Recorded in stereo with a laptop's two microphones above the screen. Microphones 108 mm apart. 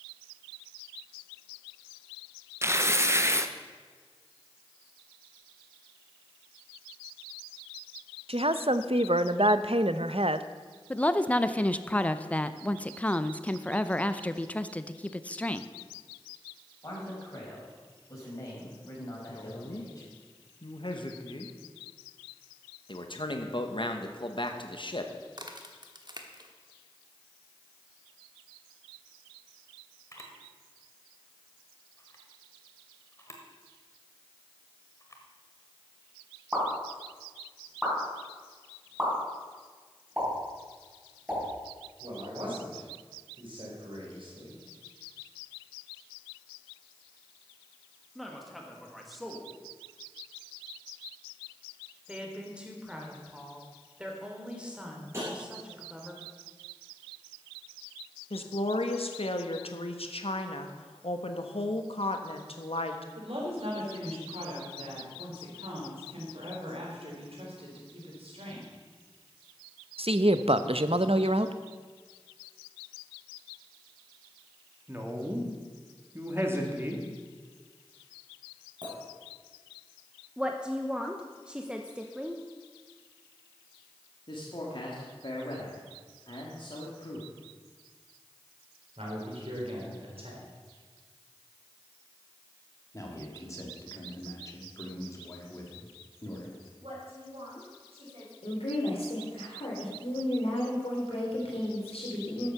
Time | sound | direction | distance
2.6 | tearing paper | 25° right (ahead or behind) | 0.6 m
8.3 | a woman speaking | 70° right (ahead or behind) | 0.5 m
10.9 | a woman speaking | 15° left (ahead or behind) | 0.5 m
16.8 | a man speaking | 35° left (ahead or behind) | 5 m
19.3 | a woman speaking | 55° left (ahead or behind) | 1.2 m
22.9 | a man speaking | 55° left (ahead or behind) | 1.1 m
25.4 | a crack | 45° right (ahead or behind) | 1.0 m
30.1 | a camera shutter | 30° left (ahead or behind) | 1.4 m
36.5 | a pop | 15° right (ahead or behind) | 4 m
42.0 | a man speaking | 55° right (ahead or behind) | 4 m
48.1 | a man speaking | centre (ahead or behind) | 1.4 m
52.1 | a woman speaking | 10° right (ahead or behind) | 3 m
55.1 | tapping | 25° right (ahead or behind) | 4 m
58.3 | a woman speaking | 70° left (ahead or behind) | 1.2 m
63.1 | a woman speaking | 80° right | 4 m
70.0 | a woman speaking | 75° right (ahead or behind) | 0.6 m
74.9 | a woman speaking | 25° right (ahead or behind) | 2 m
78.8 | a clink | 50° right (ahead or behind) | 3.5 m
80.4 | a woman speaking | 10° right (ahead or behind) | 0.8 m
84.3 | a man speaking | 55° left (ahead or behind) | 1.6 m
89.0 | a man speaking | 75° right (ahead or behind) | 4 m
92.9 | a man speaking | 30° left (ahead or behind) | 1.8 m
96.8 | a woman speaking | 80° right | 5 m
98.4 | a woman speaking | 80° left | 3.5 m